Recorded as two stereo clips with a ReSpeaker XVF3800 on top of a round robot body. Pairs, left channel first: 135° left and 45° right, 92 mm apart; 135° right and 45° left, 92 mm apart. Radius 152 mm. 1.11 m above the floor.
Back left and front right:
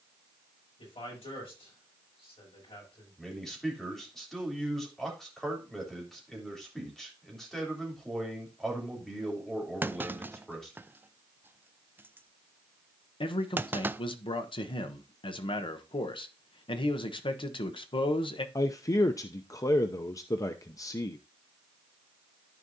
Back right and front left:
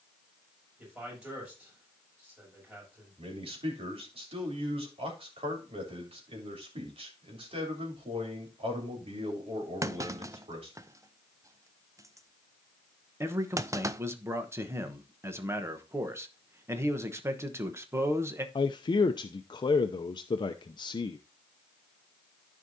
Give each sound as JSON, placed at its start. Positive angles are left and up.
{"t": 0.8, "sound": "a man speaking", "azimuth_deg": 125, "distance_m": 6.0}
{"t": 3.2, "sound": "a man speaking", "azimuth_deg": 50, "distance_m": 3.0}
{"t": 9.8, "sound": "a clunk", "azimuth_deg": 10, "distance_m": 0.7}
{"t": 13.2, "sound": "a man speaking", "azimuth_deg": 110, "distance_m": 1.1}
{"t": 18.6, "sound": "a man speaking", "azimuth_deg": -170, "distance_m": 0.6}